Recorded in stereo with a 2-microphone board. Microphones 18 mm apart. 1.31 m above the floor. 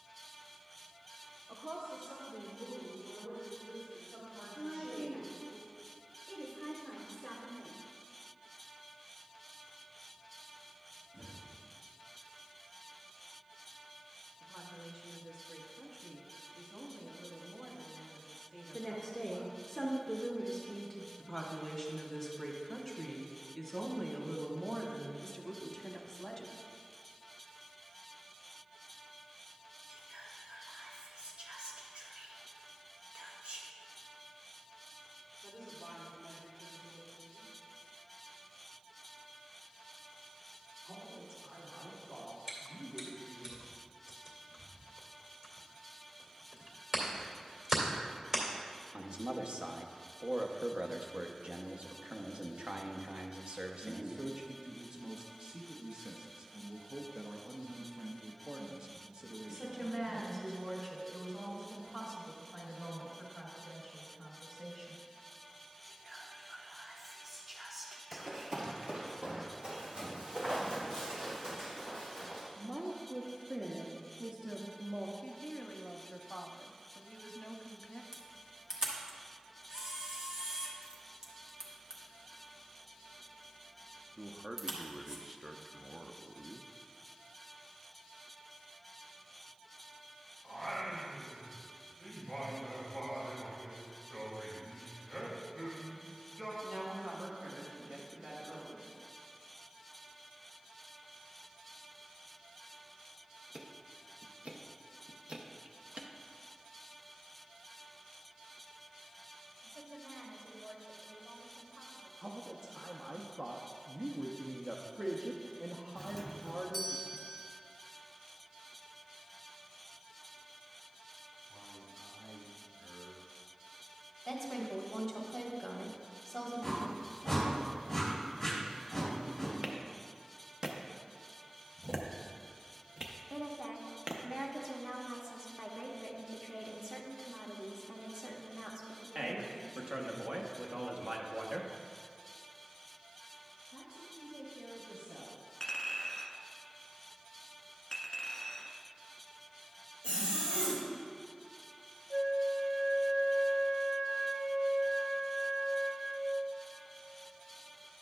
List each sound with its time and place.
1.5 s a woman speaking: 75° right (ahead or behind), 0.8 m; by 5.5 s 80° right, 4.5 m
4.5 s a woman speaking: 20° left (ahead or behind), 1.1 m
11.1 s an explosion: 80° right, 1.6 m
14.4 s a woman speaking: 30° right (ahead or behind), 1.2 m
18.7 s a woman speaking: 20° left (ahead or behind), 0.7 m
21.2 s a woman speaking: centre (ahead or behind), 1.4 m
25.2 s a woman speaking: 20° left (ahead or behind), 1.0 m
29.9 s whispering: 90° right, 1.3 m
35.4 s a woman speaking: 35° right (ahead or behind), 1.4 m
40.9 s a man speaking: 35° right (ahead or behind), 2.5 m
42.5 s chewing: 20° right (ahead or behind), 1.9 m
48.9 s a man speaking: 65° right (ahead or behind), 0.7 m
53.8 s a man speaking: 40° right (ahead or behind), 0.8 m
59.5 s a woman speaking: 35° right (ahead or behind), 2.5 m
65.8 s whispering: 10° right (ahead or behind), 0.7 m
68.1 s running footsteps: 15° right (ahead or behind), 1.3 m; by 72.4 s 65° right (ahead or behind), 7 m
72.6 s a woman speaking: 30° right (ahead or behind), 0.8 m
75.2 s a woman speaking: 60° left (ahead or behind), 0.6 m
78.1 s a camera shutter: 35° right (ahead or behind), 1.2 m
84.2 s a man speaking: 15° right (ahead or behind), 0.5 m
90.4 s singing: 15° right (ahead or behind), 2.5 m
96.6 s a woman speaking: 80° right, 2.5 m
103.5 s ticking: 90° right, 0.6 m
109.6 s a woman speaking: 25° right (ahead or behind), 1.7 m
112.2 s a man speaking: 20° right (ahead or behind), 0.6 m
116.0 s a doorbell: 5° right (ahead or behind), 1.0 m
121.5 s a man speaking: centre (ahead or behind), 1.9 m
124.2 s a woman speaking: centre (ahead or behind), 1.5 m
126.6 s a whoosh: 10° left (ahead or behind), 1.7 m
129.6 s a clap: 40° right (ahead or behind), 0.6 m
133.3 s a woman speaking: 25° right (ahead or behind), 1.0 m
139.2 s a man speaking: 55° right (ahead or behind), 1.0 m
143.7 s a woman speaking: 85° right, 1.3 m
145.6 s a clink: 30° left (ahead or behind), 1.3 m
150.0 s a zipper: 75° right (ahead or behind), 2.5 m
152.1 s a flute: 25° left (ahead or behind), 1.0 m